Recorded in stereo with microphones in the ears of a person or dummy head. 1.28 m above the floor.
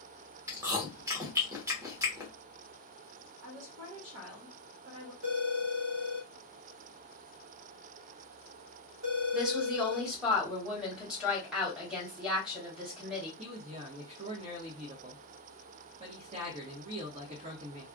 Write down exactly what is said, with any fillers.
I was quite a child, but I was... This was the only spot where women could strike out against the action of this committee. He was young, extraordinarily beautiful, but he staggered and reeled like a drunken man.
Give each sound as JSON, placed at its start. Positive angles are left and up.
{"t": 0.5, "sound": "chewing", "side_deg": -20, "distance_m": 1.2}
{"t": 3.4, "sound": "a woman speaking", "side_deg": -80, "distance_m": 1.2}
{"t": 5.2, "sound": "a phone ringing", "side_deg": -75, "distance_m": 1.3}
{"t": 9.3, "sound": "a woman speaking", "side_deg": -10, "distance_m": 1.3}
{"t": 13.4, "sound": "a man speaking", "side_deg": -45, "distance_m": 1.2}